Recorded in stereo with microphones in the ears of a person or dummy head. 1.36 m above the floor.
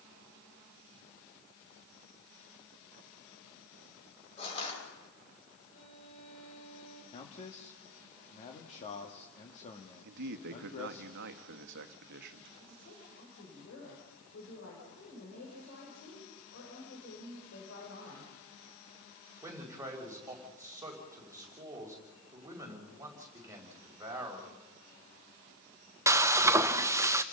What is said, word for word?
Countess, Madame Chas, and Sonia. Indeed, they could not unite for this expedition. Say after Europe, would you like putting the major side seat or entertaining the trip right on? When the traders offered soap to the squaws, the women at once began to devour it.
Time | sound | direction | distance
4.4 | crushing | 35° left (ahead or behind) | 6.5 m
5.7 | a violin | 45° left (ahead or behind) | 7 m
7.1 | a man speaking | 35° left (ahead or behind) | 1.9 m
10.0 | a man speaking | 65° right (ahead or behind) | 1.5 m
12.6 | a woman speaking | 60° left (ahead or behind) | 6.5 m
19.4 | a man speaking | 15° right (ahead or behind) | 5.5 m
26.1 | frying | 10° right (ahead or behind) | 1.0 m